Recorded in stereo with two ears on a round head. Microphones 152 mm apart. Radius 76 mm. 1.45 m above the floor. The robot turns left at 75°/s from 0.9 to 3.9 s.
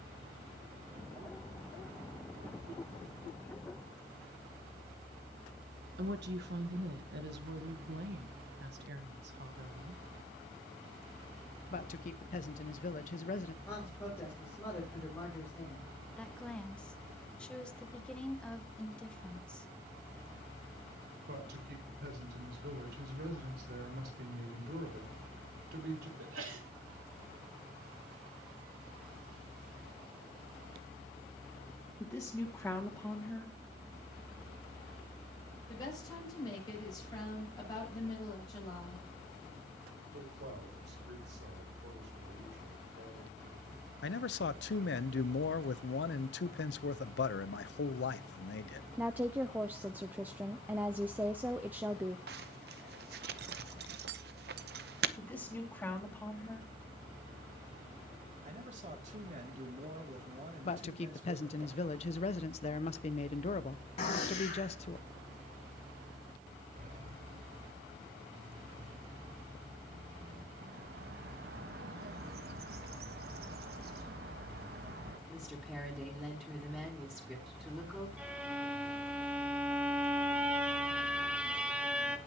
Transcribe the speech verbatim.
And what do you find in it that is worthy of blame? Asked Aramis haughtily. But to keep the peasant in his village, his resident... Hans' protest was smothered under Marjorie's hand. That glance shows the beginning of indifference. But to keep the peasant in his village, his residence there must be made endurable. To reach a bit. With this new crown upon her? The best time to make it is from about the middle of July. I never saw two men do more with one and twopence worth of butter in my whole life than they did. Now take your horse, said Sir Tristram, and as ye say so, it shall be. With this new crown upon her? I never saw two men do more with one and But to keep the peasant in his village, his residence there must be made endurable. To be just to Mister Paradine lent her the manuscript to look over.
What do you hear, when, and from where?
6.0 s a woman speaking: 70° right (ahead or behind), 1.4 m
11.7 s a man speaking: 45° left (ahead or behind), 1.1 m
13.7 s a man speaking: 15° left (ahead or behind), 5.5 m
16.2 s a woman speaking: 5° left (ahead or behind), 1.1 m
21.3 s a man speaking: 60° right (ahead or behind), 4.5 m
26.2 s a sneeze: 80° right, 3.5 m
32.0 s a woman speaking: 5° left (ahead or behind), 2.5 m
35.7 s a woman speaking: 25° left (ahead or behind), 7 m
40.1 s a man speaking: 75° right (ahead or behind), 6.5 m
44.0 s a man speaking: 70° left (ahead or behind), 0.7 m
49.0 s a woman speaking: 10° right (ahead or behind), 0.6 m
52.3 s a zipper: 65° right (ahead or behind), 0.8 m
55.2 s a woman speaking: 10° left (ahead or behind), 3 m
58.5 s a man speaking: 45° right (ahead or behind), 3 m
60.6 s a man speaking: 40° left (ahead or behind), 0.8 m
64.0 s a gunshot: 40° left (ahead or behind), 4 m
66.8 s a sliding door: 50° right (ahead or behind), 3 m
70.6 s a bird: 60° right (ahead or behind), 1.2 m
75.3 s a woman speaking: 10° right (ahead or behind), 3.5 m
78.2 s a violin: 5° right (ahead or behind), 1.4 m